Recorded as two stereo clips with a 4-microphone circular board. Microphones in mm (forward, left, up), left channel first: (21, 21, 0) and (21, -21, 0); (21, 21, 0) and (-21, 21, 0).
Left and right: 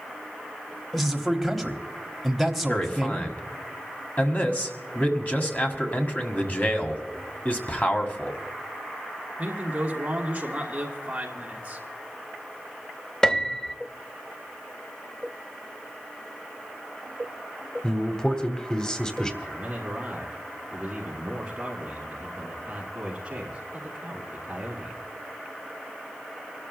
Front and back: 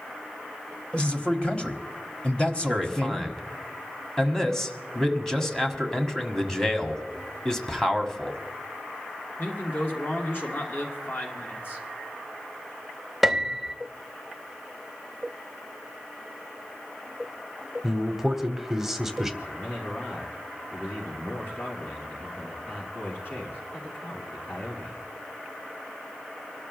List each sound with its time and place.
0.9 s a man speaking: 10° left, 1.3 m
2.7 s a man speaking: 75° left, 1.5 m
9.4 s a man speaking: 30° right, 3 m
13.2 s a piano: 90° left, 0.6 m
17.8 s a man speaking: 110° left, 1.0 m
19.4 s a man speaking: 20° right, 4.5 m